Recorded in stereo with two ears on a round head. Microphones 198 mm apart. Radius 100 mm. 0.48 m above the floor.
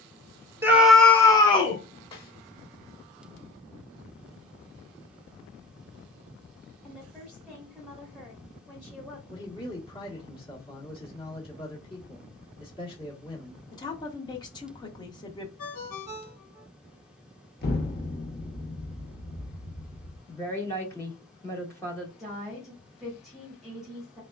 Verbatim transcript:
No! And the first thing her mother heard when she awoke. What he really prided himself on was his knowledge of other people, especially of women. The top oven bakes too quickly, said Rip. Very likely, muttered Father. Died fifteen eighty-seven.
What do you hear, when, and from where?
0.6 s a scream: 10° right (ahead or behind), 0.8 m; by 1.8 s 30° left (ahead or behind), 0.9 m
2.1 s a snare drum: 25° left (ahead or behind), 1.5 m
6.8 s a woman speaking: centre (ahead or behind), 1.0 m
9.3 s a man speaking: 25° left (ahead or behind), 1.4 m
13.7 s a woman speaking: 20° left (ahead or behind), 0.7 m
15.6 s a ringtone: 70° left (ahead or behind), 1.0 m
17.6 s an explosion: 45° left (ahead or behind), 0.9 m
20.3 s a woman speaking: 10° left (ahead or behind), 0.9 m
22.2 s a woman speaking: centre (ahead or behind), 1.4 m